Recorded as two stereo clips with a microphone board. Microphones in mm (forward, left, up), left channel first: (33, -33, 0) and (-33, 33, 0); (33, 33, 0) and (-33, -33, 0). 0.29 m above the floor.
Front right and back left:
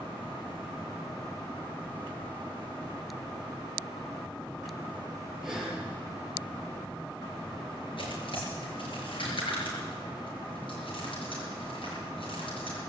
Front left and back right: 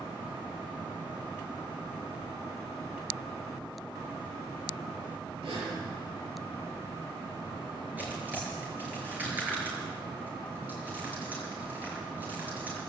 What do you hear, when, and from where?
5.4 s breathing: 135° right, 5.5 m
8.0 s tearing paper: 65° right, 5.5 m